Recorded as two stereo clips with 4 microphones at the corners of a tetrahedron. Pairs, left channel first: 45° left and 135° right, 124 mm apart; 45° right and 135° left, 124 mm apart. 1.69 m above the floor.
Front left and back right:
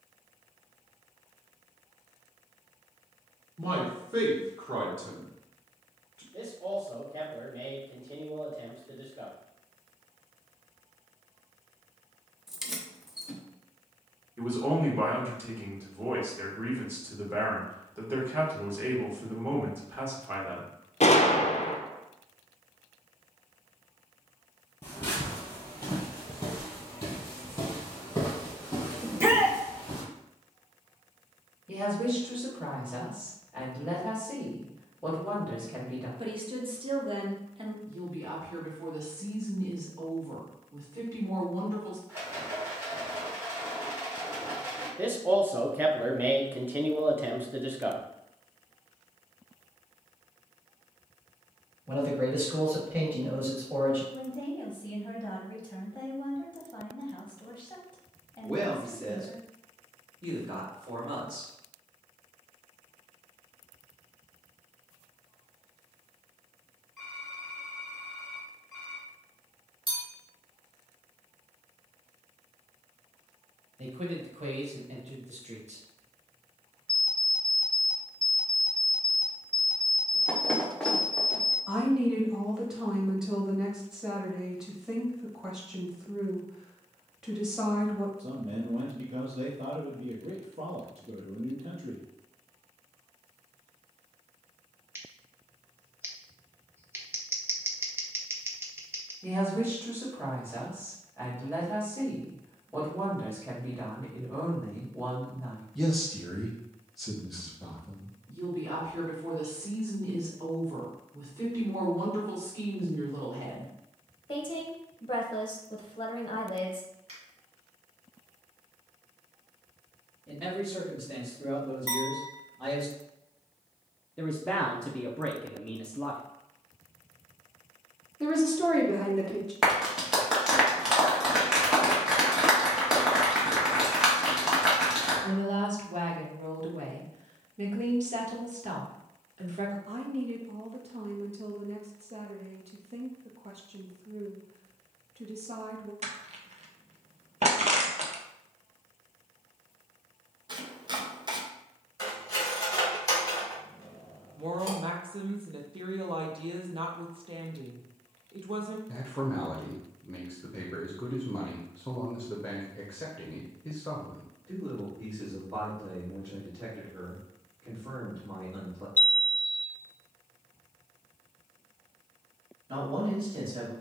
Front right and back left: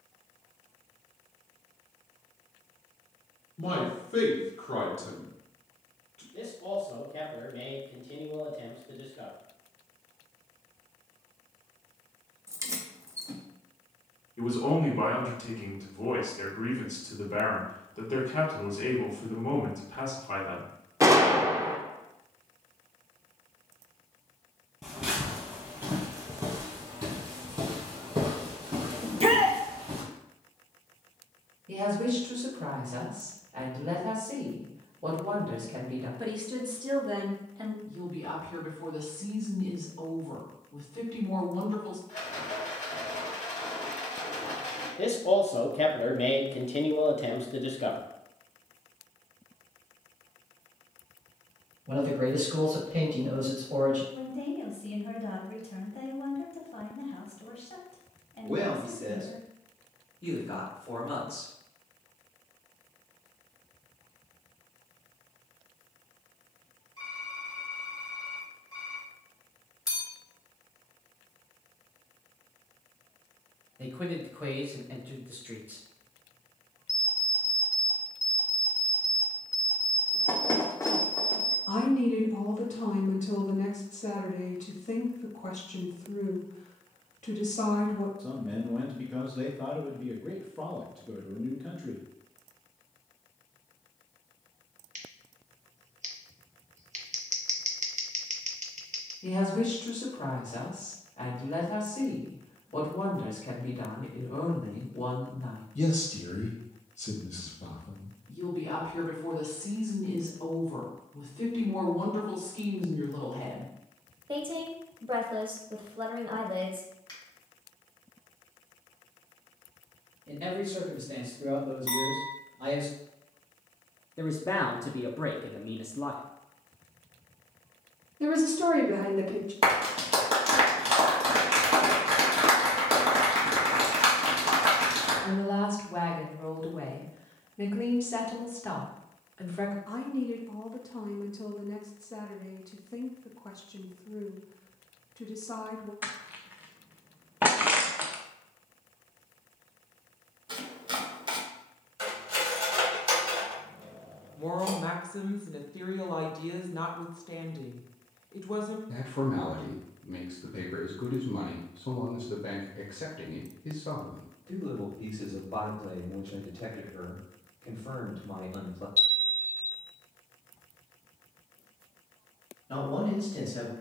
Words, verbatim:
My faith, cried Tim. This also Kepler made continual attempts to discover. It was only by undertaking to voice their grievance to the Baron that their captain was able for the moment to pacify them. He has wished to surprise us, and let us see what wonders can be done. But he stood still then, and you'll be up here before the season is over, with fifty more wonderfuls. This also Kepler made continual attempts to discover. One of the greatest schools of painting owes its origin. When Dame Ilse and her daughter returned, they wondered to find the house door shut. And well, he says, you've got four months. They quitted the quays and entered the streets. I needed all the time until the next Saturday to think the question through, to decide what... Some men went because they thought it would be a great frolic to go to a new country. He has wished to surprise us, and let us see what wonders can be done in only one night. Yes, dearie, said Missus Botham. You'll be up here before the season is over, with fifty more wonderful schemes in your little head. Fainting, breathless, with fluttering eyelids. In every circumstance throughout those years, I have... There was bound to be a break in the meanest lie. There was a story behind the picture. When the last wagon rolled away, McLean sat in the stop, and Freckles... I needed all the time until the next Saturday to think the question through, to decide what... Moral maxims and ethereal ideas notwithstanding, it wasn't... That formality makes the paper as good as money, so long as the bank accepting it is solid. Two little pieces of byplay in which I detected her confirmed my unpleasant. Not one instance have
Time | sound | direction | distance
3.6 | a man speaking | 65° right | 1.3 m
6.3 | a man speaking | 75° right | 2.5 m
12.5 | keys jangling | 140° left | 0.7 m
14.4 | a man speaking | 60° right | 1.4 m
21.0 | a gunshot | 70° left | 0.5 m
24.8 | footsteps | 55° left | 1.7 m
29.0 | a shout | 160° left | 0.9 m
31.7 | a woman speaking | 145° left | 2 m
36.2 | a woman speaking | 175° right | 1.0 m
37.8 | a woman speaking | 70° right | 2 m
42.1 | a rattle | 65° right | 1.6 m
45.0 | a man speaking | 60° right | 0.7 m
51.9 | a man speaking | 150° left | 1.8 m
54.1 | a woman speaking | 30° right | 1.0 m
58.4 | a man speaking | 135° left | 1.8 m
60.2 | a man speaking | 85° right | 1.9 m
67.0 | typing on a keyboard | 40° right | 1.6 m
69.9 | a bell | 145° right | 1.3 m
73.8 | a man speaking | 150° right | 1.2 m
76.9 | an alarm clock | 25° right | 0.8 m
81.7 | a woman speaking | 50° right | 1.4 m
88.2 | a man speaking | 135° right | 0.8 m
95.0 | scissors | 155° left | 0.7 m
99.2 | a woman speaking | 65° right | 2.5 m
105.8 | a man speaking | 45° right | 1.3 m
108.3 | a woman speaking | 70° right | 2.5 m
114.3 | a woman speaking | 90° left | 1.1 m
117.1 | a finger snap | 100° right | 1.9 m
120.3 | a man speaking | 145° left | 2 m
121.9 | a clink | 70° right | 2 m
124.2 | a man speaking | 20° right | 0.6 m
128.2 | a woman speaking | 135° left | 1.8 m
129.6 | a clap | 140° left | 1.2 m
135.2 | a woman speaking | 120° right | 1.1 m
139.9 | a woman speaking | 105° right | 0.8 m
146.0 | crushing | 150° right | 0.6 m
150.5 | chopping | straight behind | 0.6 m
152.0 | cutlery clinking | 100° left | 1.6 m
154.4 | a woman speaking | 100° right | 0.7 m
158.9 | a man speaking | 25° right | 0.7 m
164.5 | a man speaking | 75° right | 2 m
169.0 | a chime | 120° left | 2 m
172.7 | a man speaking | 90° right | 2.5 m